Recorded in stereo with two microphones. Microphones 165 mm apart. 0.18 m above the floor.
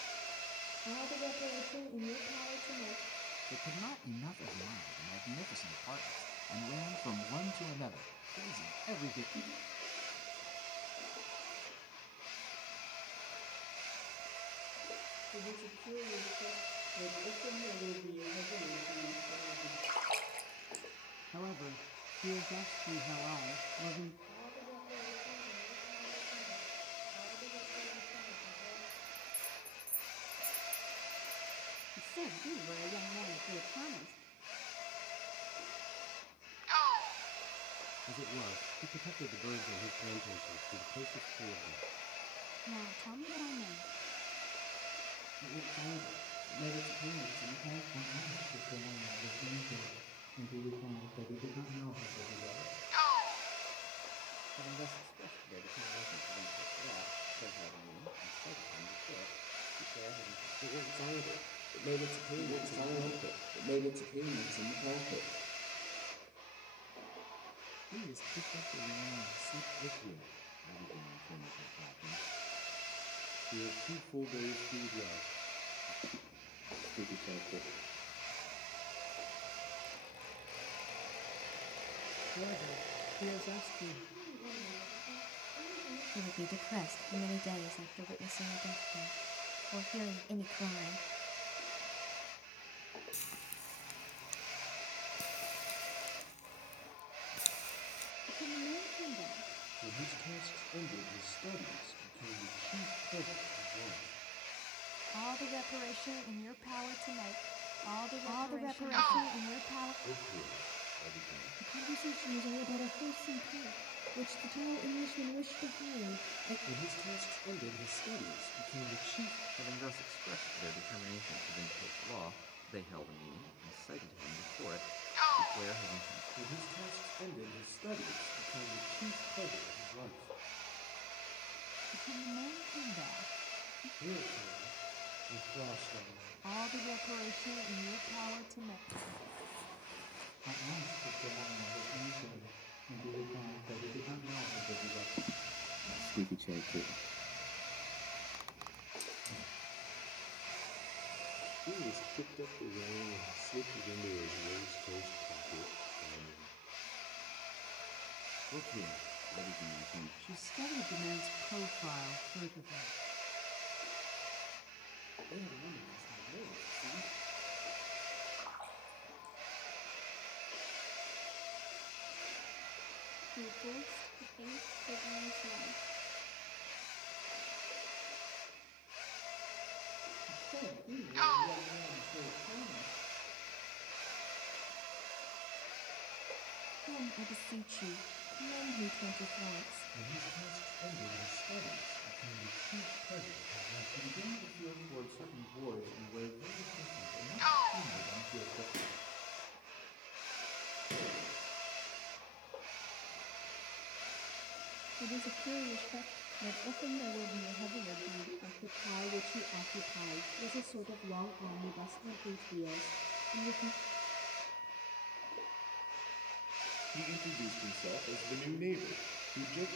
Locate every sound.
0.8 s a woman speaking: 15° left (ahead or behind), 5.5 m
3.5 s a man speaking: 25° left (ahead or behind), 1.2 m
9.3 s a whoosh: 70° right (ahead or behind), 7 m
15.3 s a woman speaking: 40° right (ahead or behind), 8 m
19.8 s a splash: 65° right (ahead or behind), 1.7 m
21.3 s a man speaking: 30° right (ahead or behind), 1.3 m
24.3 s a woman speaking: 40° left (ahead or behind), 7.5 m
28.9 s a bell: 60° right (ahead or behind), 2 m
32.0 s a woman speaking: centre (ahead or behind), 1.6 m
38.1 s a man speaking: 35° left (ahead or behind), 1.2 m
42.7 s a woman speaking: 5° right (ahead or behind), 1.2 m
45.4 s a woman speaking: 60° left (ahead or behind), 4.5 m
47.9 s a man speaking: 10° left (ahead or behind), 9.5 m
54.6 s a man speaking: 50° left (ahead or behind), 3 m
60.6 s a woman speaking: 55° left (ahead or behind), 3 m
62.4 s a woman speaking: 75° right (ahead or behind), 5.5 m
67.9 s a man speaking: 15° left (ahead or behind), 1.4 m
69.8 s a man speaking: 55° left (ahead or behind), 2.5 m
73.5 s a man speaking: 20° left (ahead or behind), 2.5 m
76.0 s a squeak: 50° right (ahead or behind), 4.5 m
82.3 s a man speaking: 55° left (ahead or behind), 3 m
84.1 s a woman speaking: 30° right (ahead or behind), 9 m
86.2 s a woman speaking: centre (ahead or behind), 1.2 m
93.1 s frying: 45° left (ahead or behind), 0.6 m
98.3 s a woman speaking: 65° left (ahead or behind), 2.5 m
99.8 s a man speaking: 30° left (ahead or behind), 5.5 m
105.1 s a woman speaking: centre (ahead or behind), 1.0 m
108.3 s a woman speaking: 10° right (ahead or behind), 1.2 m
110.0 s a man speaking: 65° left (ahead or behind), 3.5 m
111.6 s a woman speaking: 65° right (ahead or behind), 3 m
116.7 s a man speaking: 40° left (ahead or behind), 3 m
119.6 s a man speaking: centre (ahead or behind), 2 m
126.4 s a man speaking: 10° right (ahead or behind), 5.5 m
131.9 s a woman speaking: 35° right (ahead or behind), 1.2 m
134.0 s a man speaking: 45° right (ahead or behind), 5 m
136.4 s a woman speaking: 20° right (ahead or behind), 1.4 m
138.9 s crumpling: 10° left (ahead or behind), 4 m
140.4 s a man speaking: 20° right (ahead or behind), 9 m
145.1 s a squeak: 20° right (ahead or behind), 0.6 m
149.0 s a hiss: 45° right (ahead or behind), 4 m
151.7 s a man speaking: 45° left (ahead or behind), 3 m
158.5 s a man speaking: 40° right (ahead or behind), 2 m
160.2 s a woman speaking: centre (ahead or behind), 1.5 m
165.3 s a man speaking: 40° right (ahead or behind), 5.5 m
168.3 s a splash: 10° right (ahead or behind), 10 m
173.4 s a woman speaking: 30° left (ahead or behind), 2 m
180.3 s a woman speaking: 40° right (ahead or behind), 7 m
186.8 s a woman speaking: 55° left (ahead or behind), 1.8 m
189.9 s a man speaking: 65° left (ahead or behind), 3.5 m
193.9 s a man speaking: 10° left (ahead or behind), 9.5 m
198.7 s a gunshot: 55° right (ahead or behind), 0.6 m
205.0 s a woman speaking: 5° left (ahead or behind), 4 m
208.6 s a woman speaking: 45° right (ahead or behind), 2 m
212.7 s a flute: 85° right, 5.5 m
216.9 s a man speaking: 70° right (ahead or behind), 4.5 m